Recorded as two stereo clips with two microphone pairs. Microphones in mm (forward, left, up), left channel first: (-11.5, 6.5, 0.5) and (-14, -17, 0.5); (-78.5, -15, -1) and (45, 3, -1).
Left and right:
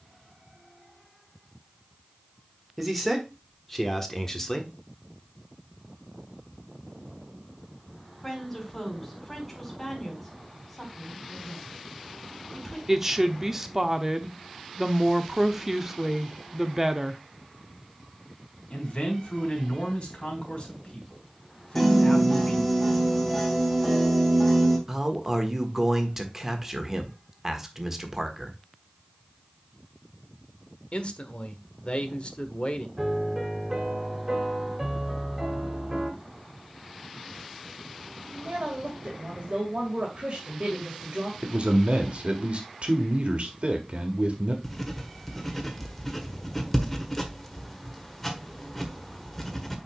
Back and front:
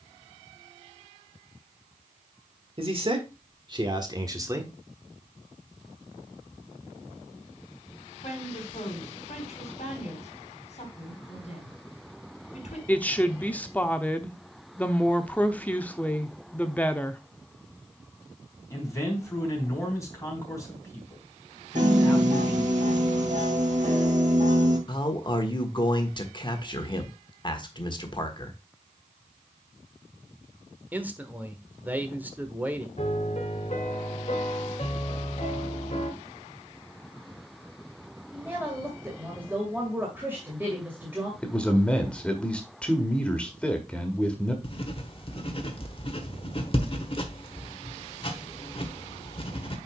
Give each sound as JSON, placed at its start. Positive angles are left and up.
{"t": 2.8, "sound": "a man speaking", "azimuth_deg": -5, "distance_m": 1.8}
{"t": 8.2, "sound": "a woman speaking", "azimuth_deg": 165, "distance_m": 4.0}
{"t": 12.9, "sound": "a woman speaking", "azimuth_deg": -130, "distance_m": 0.8}
{"t": 18.7, "sound": "a man speaking", "azimuth_deg": 125, "distance_m": 3.5}
{"t": 21.8, "sound": "a piano", "azimuth_deg": -5, "distance_m": 3.5}
{"t": 24.9, "sound": "a man speaking", "azimuth_deg": -160, "distance_m": 1.5}
{"t": 30.9, "sound": "a man speaking", "azimuth_deg": 80, "distance_m": 1.2}
{"t": 33.0, "sound": "a piano", "azimuth_deg": -170, "distance_m": 2.0}
{"t": 38.3, "sound": "a woman speaking", "azimuth_deg": -65, "distance_m": 2.0}
{"t": 41.4, "sound": "a man speaking", "azimuth_deg": -95, "distance_m": 1.6}
{"t": 44.6, "sound": "writing", "azimuth_deg": 160, "distance_m": 1.4}